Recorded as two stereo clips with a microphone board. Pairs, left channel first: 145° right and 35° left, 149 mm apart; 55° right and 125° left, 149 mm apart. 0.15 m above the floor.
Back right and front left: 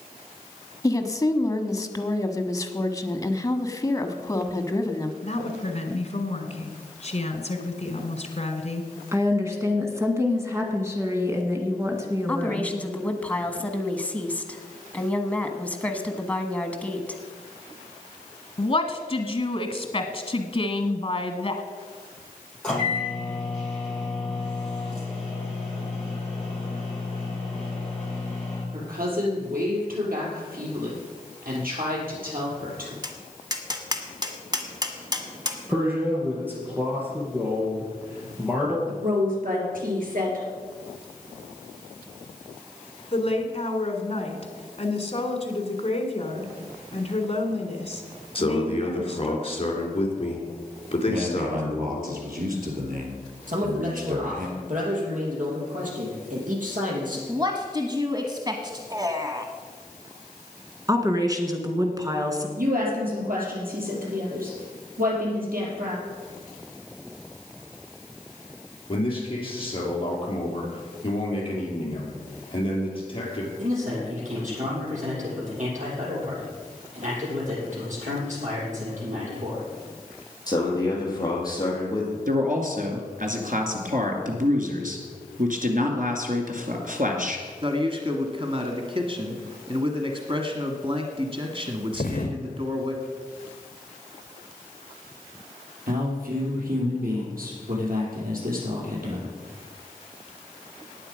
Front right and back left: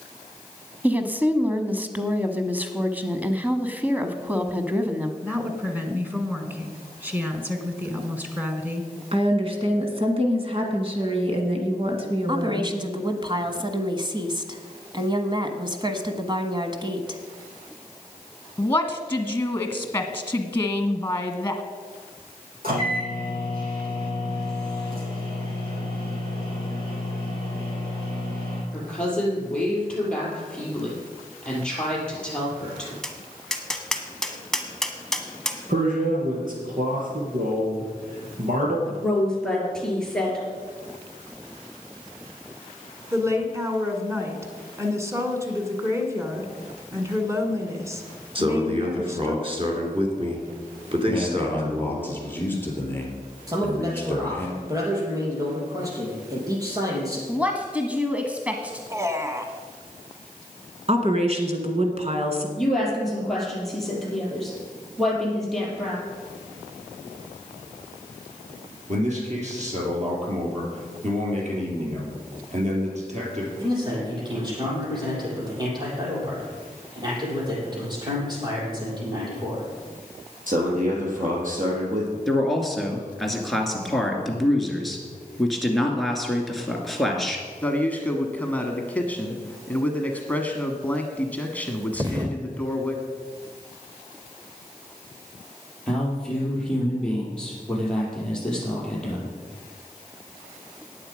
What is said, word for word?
He had soon learned the story of their misfortune and how the fear of Quilp had driven them. That would prevent me from working, she answered with the utmost gravity. I understand that something has happened, Cherie, and that you want to be around. Operations at the woodpile suddenly ceased, and young Matt was first at the barnyard gate. What did you expect to gain by that? Her cousin waved her back feebly and tried to tell her to. Persia with its cloth of gold, marble. Rosebud tea set. The late hour of night, and the solitude of the graveyard, and her loneliness. Some of the other frogs started with me, but they stopped. Lots was used to the name. Some of the bets were off, but others remained an open question, and each silence. What did you expect? Operations at the woodpiles. You asked him some questions, he said to the others, wiping his damp brow. When this case is settled, I'll come over. You won't make an evening of it. And then the detective... In the Senate, he became a strong representative of the anti-federal party and acted with it until his term expired in seventeen ninety-four. Some of the other frogs started with... There were also, as a class apart, the bruisers, which did not lacerate the flesh. Naryushka would come out of the kitchen, and with an expression of blank dejection would stand in the doorway. How few human beings would have acted as this dog had done.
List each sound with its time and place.
0.8 s a woman speaking: 170° right, 1.1 m
5.2 s a woman speaking: 160° right, 1.8 m
9.1 s a woman speaking: 100° left, 2.0 m
12.3 s a woman speaking: 140° left, 1.4 m
18.6 s a woman speaking: 120° right, 1.3 m
22.6 s a microwave: 130° left, 6.5 m
28.7 s a woman speaking: 30° left, 6 m
33.0 s tapping: 25° left, 1.4 m
35.7 s a man speaking: 110° left, 4 m
38.9 s a woman speaking: 30° left, 4.5 m
43.1 s a woman speaking: 170° right, 2 m
48.4 s a man speaking: 170° left, 3 m
51.1 s a man speaking: 20° left, 3.5 m
53.5 s a man speaking: 60° left, 5.5 m
57.3 s a woman speaking: 55° left, 1.1 m
58.9 s a man speaking: 75° left, 1.5 m
60.9 s a woman speaking: 95° left, 2 m
62.6 s a woman speaking: 35° left, 5 m
68.9 s a man speaking: 165° left, 5 m
73.6 s a man speaking: 65° left, 7.5 m
80.5 s a man speaking: 150° left, 5 m
82.3 s a man speaking: 35° left, 2.5 m
87.6 s a man speaking: 20° left, 1.4 m
91.9 s a thud: 170° right, 2.5 m
95.9 s a man speaking: 30° left, 5 m